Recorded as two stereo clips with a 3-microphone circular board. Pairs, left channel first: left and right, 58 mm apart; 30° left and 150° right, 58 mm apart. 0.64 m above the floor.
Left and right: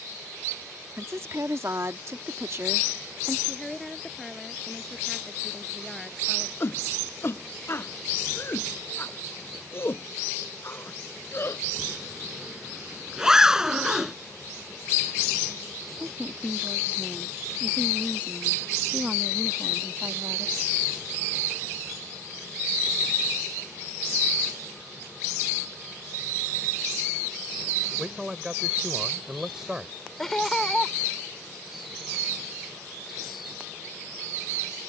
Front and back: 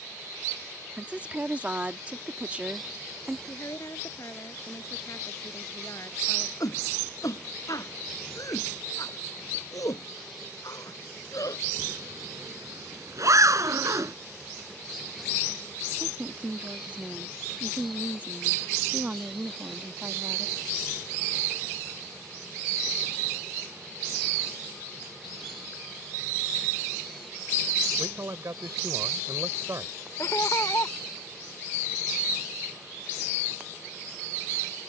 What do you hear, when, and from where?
1.0 s a woman speaking: 90° right
3.5 s a woman speaking: straight ahead
6.6 s a shout: 40° left
11.8 s a zipper: 170° right
16.0 s a woman speaking: 125° right
28.0 s a man speaking: 170° right
30.2 s laughter: 5° left